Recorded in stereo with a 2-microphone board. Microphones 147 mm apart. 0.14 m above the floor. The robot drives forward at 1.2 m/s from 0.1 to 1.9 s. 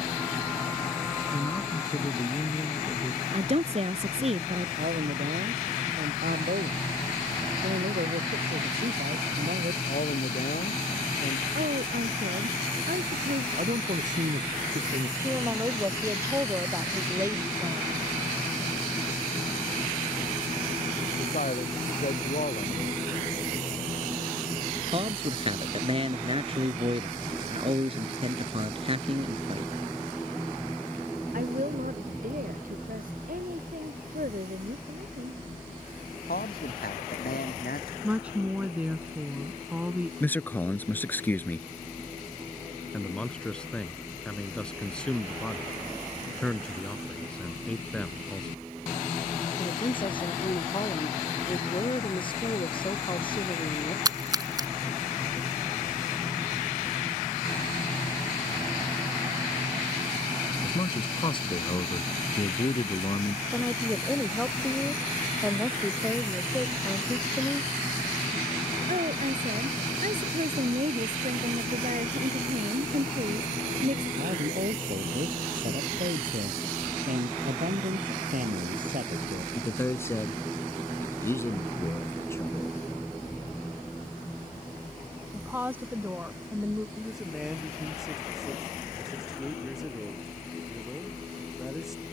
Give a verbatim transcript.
Do not consider the union of the... I don't say I'll succeed, but I... All in the dam and on both. Apparently they were put for the seaside, and that was all in the dam and... Oh, Uncle, I'm supposed... I don't want to see the thing. He remembered what he had told her about his lady friend. Decided Judge Waller. Hobbes would have it that man is naturally void, always intent upon attacking and fighting. I will not dare to press anything further than you can. Hobbes would have it that man is naturally... Much more, therefore, all the... Mister Collins must excuse me. And the monstrous thing, having thus consumed the body, turned to the offerings and ate them also. The princess and Queen Collins was reared in the school of so-called chivalry and wit. As much as possible, however, he avoided alarming. Can I be of any help to you? Unless you pay your big conscience to me? Oh, I said, I suppose there may be a sprinkling of desire to entertain and please mix. Now the old soldiers set up trade here, and abundant families settled here. And the bird said, using your trouble. He paused at the door, and then moved. He was a man between sixty-six and sixty-eight years of age. That is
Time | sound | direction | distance
1.3 | a man speaking | 30° left (ahead or behind) | ?
3.3 | a woman speaking | 45° right (ahead or behind) | ?
4.8 | a man speaking | 80° right | ?
9.9 | a man speaking | 75° left (ahead or behind) | ?
11.6 | a woman speaking | 80° right | ?
13.6 | a man speaking | 55° right (ahead or behind) | ?
15.2 | a woman speaking | 20° right (ahead or behind) | ?
21.2 | a man speaking | 60° left (ahead or behind) | ?
24.9 | a man speaking | 40° right (ahead or behind) | ?
31.3 | a woman speaking | 65° right (ahead or behind) | ?
36.3 | a man speaking | 80° left | ?
38.0 | a woman speaking | 10° right (ahead or behind) | ?
40.2 | a man speaking | 10° left (ahead or behind) | ?
42.9 | a man speaking | 5° left (ahead or behind) | ?
49.6 | a woman speaking | 35° left (ahead or behind) | ?
54.0 | a splash | 25° right (ahead or behind) | ?
60.6 | a man speaking | 35° left (ahead or behind) | ?
63.5 | a woman speaking | 5° left (ahead or behind) | ?
68.9 | a woman speaking | 55° right (ahead or behind) | ?
74.2 | a man speaking | 65° right (ahead or behind) | ?
79.5 | a man speaking | 15° left (ahead or behind) | ?
85.3 | a woman speaking | 10° right (ahead or behind) | ?
87.0 | a man speaking | centre (ahead or behind) | ?